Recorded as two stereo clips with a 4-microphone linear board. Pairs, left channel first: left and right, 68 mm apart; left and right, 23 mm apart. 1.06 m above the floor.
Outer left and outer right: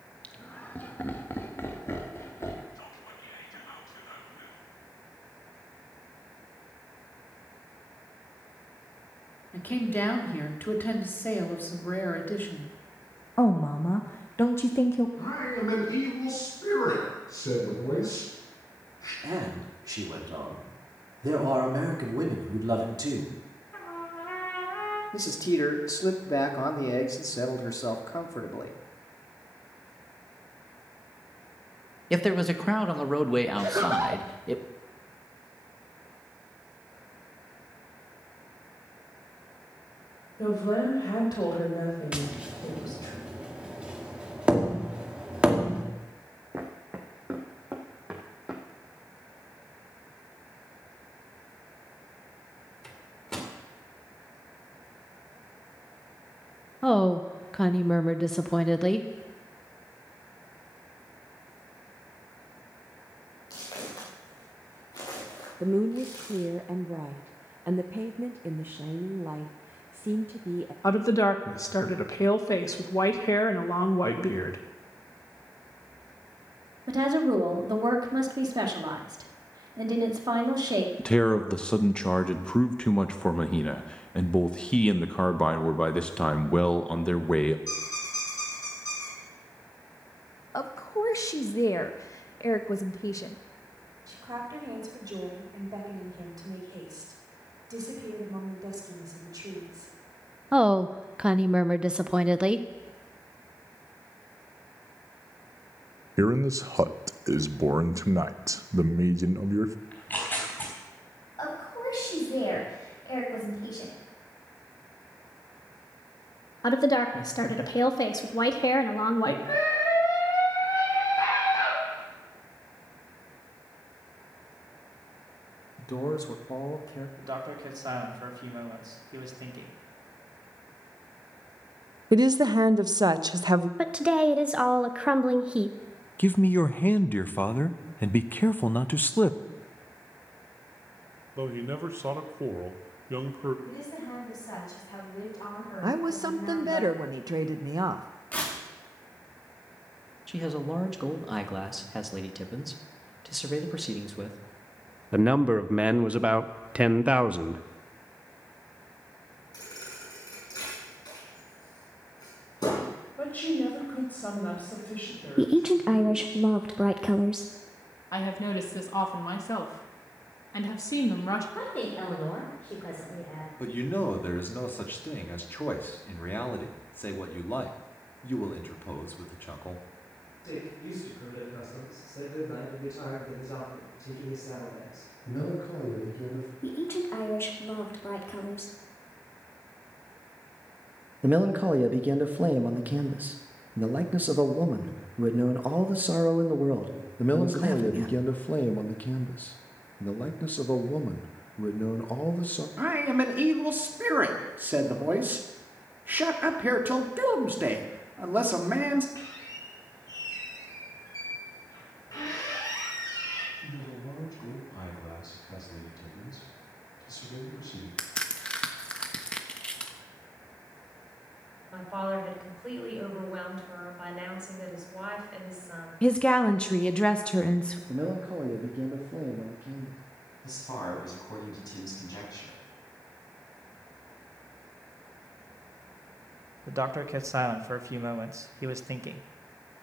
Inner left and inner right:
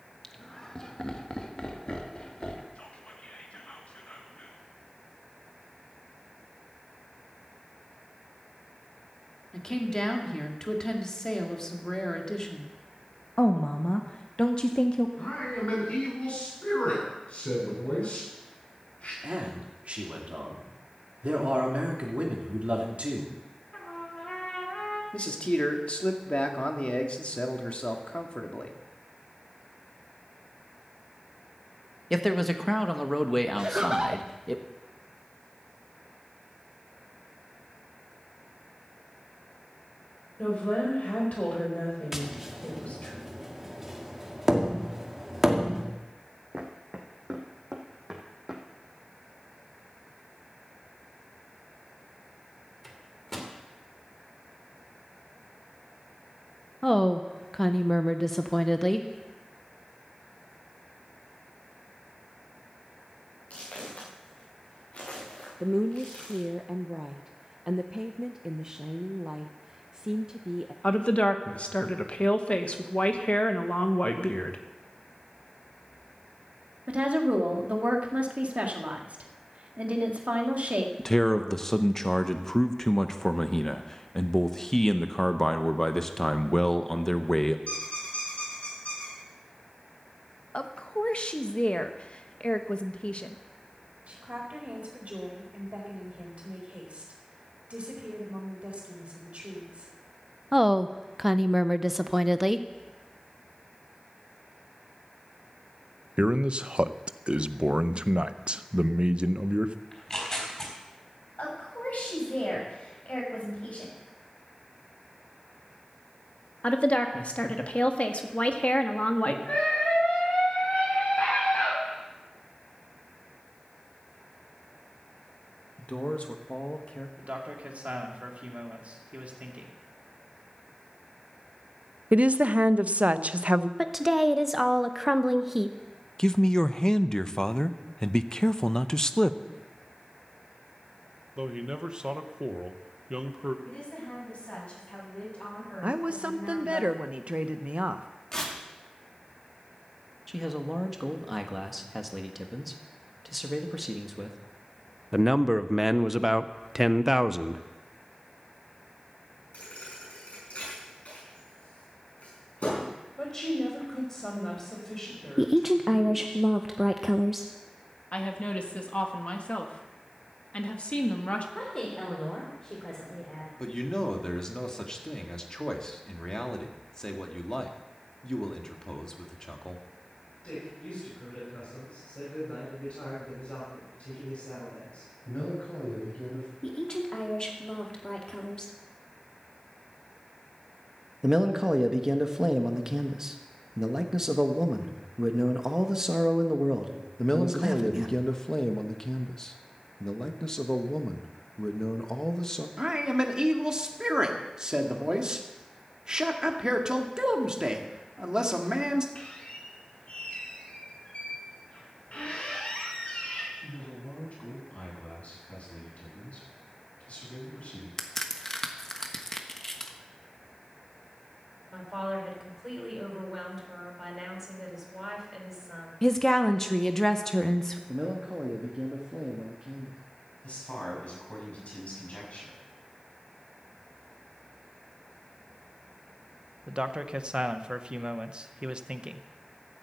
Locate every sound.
0.2 s laughter: 20° left (ahead or behind), 1.3 m; by 2.6 s 45° left (ahead or behind), 2.5 m
2.8 s whispering: 65° left (ahead or behind), 1.2 m
9.5 s a woman speaking: 30° left (ahead or behind), 2 m
13.4 s a woman speaking: 40° left (ahead or behind), 0.9 m
15.2 s a man speaking: 65° left (ahead or behind), 9 m
19.2 s a man speaking: 70° right (ahead or behind), 3 m
23.7 s a trumpet: 30° left (ahead or behind), 2 m
25.1 s a man speaking: 60° left (ahead or behind), 1.7 m
32.1 s a man speaking: 5° left (ahead or behind), 1.3 m
33.6 s laughter: 45° right (ahead or behind), 0.8 m
40.4 s a woman speaking: 75° left (ahead or behind), 5 m
42.1 s tapping: 15° right (ahead or behind), 1.9 m
46.5 s footsteps: 30° right (ahead or behind), 2.5 m; by 48.6 s 10° right (ahead or behind), 2.5 m
52.8 s a microwave: 5° left (ahead or behind), 2.5 m
56.8 s a woman speaking: 5° left (ahead or behind), 0.8 m
63.5 s footsteps: 80° left, 7 m
65.6 s a woman speaking: 35° right (ahead or behind), 0.7 m
70.8 s a woman speaking: 55° left (ahead or behind), 1.3 m
76.9 s a woman speaking: 80° right, 1.7 m
81.0 s a man speaking: 15° left (ahead or behind), 0.6 m
87.7 s a squeak: 80° left, 4 m
90.5 s a woman speaking: 55° left (ahead or behind), 1.0 m
94.1 s a woman speaking: 70° right (ahead or behind), 4.5 m
100.5 s a woman speaking: 15° right (ahead or behind), 0.6 m
106.2 s a man speaking: 50° right (ahead or behind), 0.6 m
109.9 s tearing paper: 30° left (ahead or behind), 4 m
111.4 s a woman speaking: 80° left, 7.5 m
116.6 s a woman speaking: 70° left (ahead or behind), 1.4 m
119.5 s a scream: 70° left (ahead or behind), 7.5 m
125.8 s a man speaking: 60° left (ahead or behind), 1.6 m
127.2 s a man speaking: 80° right, 2.5 m
132.1 s a woman speaking: 85° right, 0.5 m
133.8 s a woman speaking: 15° right (ahead or behind), 0.8 m
136.2 s a man speaking: 30° left (ahead or behind), 0.6 m
141.4 s a man speaking: 40° right (ahead or behind), 1.0 m
143.7 s a woman speaking: 70° left (ahead or behind), 6.5 m
145.8 s a woman speaking: 70° right (ahead or behind), 0.5 m
148.3 s tearing paper: 20° left (ahead or behind), 2.5 m
150.3 s a man speaking: centre (ahead or behind), 1.6 m
155.1 s a man speaking: 20° right (ahead or behind), 0.5 m
159.5 s a thud: 85° left, 5.5 m
163.2 s a woman speaking: 30° left (ahead or behind), 4 m
165.4 s a woman speaking: 10° right (ahead or behind), 0.6 m
168.1 s a woman speaking: 60° left (ahead or behind), 1.8 m
171.6 s a woman speaking: 40° left (ahead or behind), 3.5 m
173.6 s a man speaking: 30° left (ahead or behind), 1.7 m
180.4 s a man speaking: 55° left (ahead or behind), 6.5 m
185.2 s a man speaking: 80° left, 7 m
186.6 s a woman speaking: 40° left (ahead or behind), 2.5 m
191.2 s a man speaking: 25° right (ahead or behind), 1.3 m
197.2 s a man speaking: 25° left (ahead or behind), 1.3 m
202.8 s a man speaking: 30° right (ahead or behind), 1.7 m
209.2 s a squeak: 65° left (ahead or behind), 4.5 m
213.6 s a man speaking: 75° left (ahead or behind), 8 m
218.0 s a crack: 15° left (ahead or behind), 1.3 m
221.7 s a woman speaking: 15° right (ahead or behind), 3.5 m
226.0 s a woman speaking: 15° left (ahead or behind), 0.8 m
227.9 s a man speaking: 40° right (ahead or behind), 1.6 m
230.4 s a man speaking: 80° left, 6.5 m
236.7 s a man speaking: 45° right (ahead or behind), 0.8 m